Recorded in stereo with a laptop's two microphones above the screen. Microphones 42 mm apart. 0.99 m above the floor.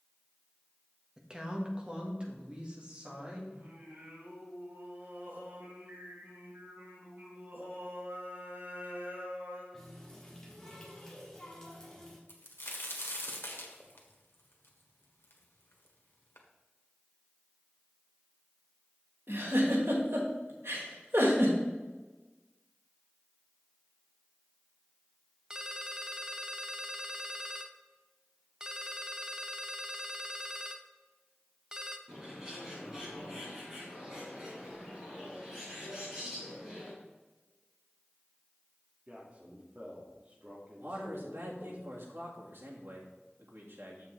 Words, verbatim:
The Count clung to Louise's side. Jackson fell, struck in. Water is a bad thing for us clockworks anyway, agreed Shaggy.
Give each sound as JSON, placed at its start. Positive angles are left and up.
{"t": 1.2, "sound": "a woman speaking", "side_deg": -20, "distance_m": 1.1}
{"t": 3.5, "sound": "singing", "side_deg": -70, "distance_m": 3.0}
{"t": 9.7, "sound": "a running tap", "side_deg": 15, "distance_m": 1.5}
{"t": 12.3, "sound": "a crack", "side_deg": 70, "distance_m": 1.3}
{"t": 19.3, "sound": "a giggle", "side_deg": -75, "distance_m": 1.8}
{"t": 25.5, "sound": "a ringtone", "side_deg": -15, "distance_m": 0.7}
{"t": 32.1, "sound": "a bird", "side_deg": -15, "distance_m": 4.0}
{"t": 39.1, "sound": "a man speaking", "side_deg": -35, "distance_m": 1.8}
{"t": 40.8, "sound": "a man speaking", "side_deg": -70, "distance_m": 2.0}